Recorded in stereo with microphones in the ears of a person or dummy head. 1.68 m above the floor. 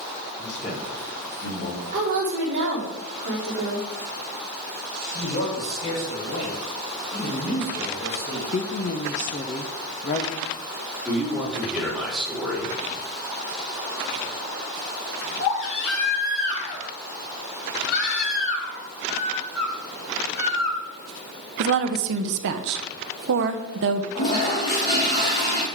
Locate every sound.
0.4 s a man speaking: 40° left (ahead or behind), 3.5 m; by 1.8 s 70° left (ahead or behind), 3 m
1.9 s a woman speaking: 45° right (ahead or behind), 4.5 m
5.1 s a man speaking: 40° left (ahead or behind), 3 m
8.5 s a woman speaking: 40° left (ahead or behind), 0.8 m
11.1 s a man speaking: centre (ahead or behind), 4 m
15.4 s a baby crying: 55° left (ahead or behind), 4.5 m
21.6 s a woman speaking: 65° right (ahead or behind), 0.9 m
24.1 s a toilet flushing: 25° left (ahead or behind), 2 m